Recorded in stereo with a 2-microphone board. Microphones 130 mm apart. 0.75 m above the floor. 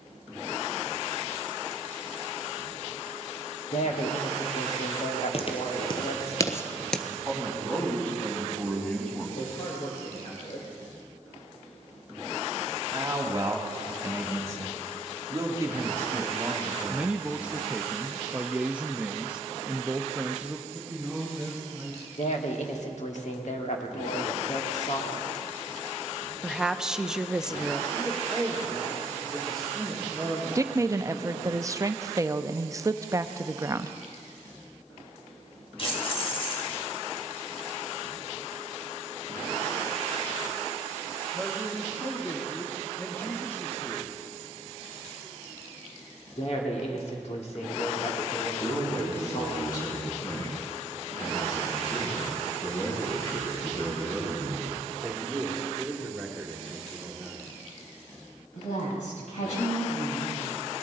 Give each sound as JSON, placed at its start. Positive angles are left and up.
{"t": 3.7, "sound": "a woman speaking", "side_deg": 60, "distance_m": 1.5}
{"t": 5.3, "sound": "footsteps", "side_deg": 50, "distance_m": 1.3}
{"t": 7.1, "sound": "a man speaking", "side_deg": 10, "distance_m": 4.0}
{"t": 9.3, "sound": "a man speaking", "side_deg": 55, "distance_m": 2.5}
{"t": 12.9, "sound": "a man speaking", "side_deg": -25, "distance_m": 1.8}
{"t": 16.9, "sound": "a man speaking", "side_deg": -10, "distance_m": 0.6}
{"t": 20.7, "sound": "a man speaking", "side_deg": -20, "distance_m": 3.5}
{"t": 22.2, "sound": "a woman speaking", "side_deg": 65, "distance_m": 1.6}
{"t": 26.4, "sound": "a woman speaking", "side_deg": -5, "distance_m": 0.5}
{"t": 27.9, "sound": "a man speaking", "side_deg": 5, "distance_m": 1.8}
{"t": 30.6, "sound": "a woman speaking", "side_deg": -25, "distance_m": 0.5}
{"t": 35.8, "sound": "keys jangling", "side_deg": 45, "distance_m": 2.0}
{"t": 41.3, "sound": "a man speaking", "side_deg": 15, "distance_m": 1.3}
{"t": 46.4, "sound": "a woman speaking", "side_deg": 55, "distance_m": 1.8}
{"t": 48.6, "sound": "a man speaking", "side_deg": 30, "distance_m": 6.5}
{"t": 55.0, "sound": "a man speaking", "side_deg": 0, "distance_m": 2.5}
{"t": 58.5, "sound": "a woman speaking", "side_deg": 65, "distance_m": 5.5}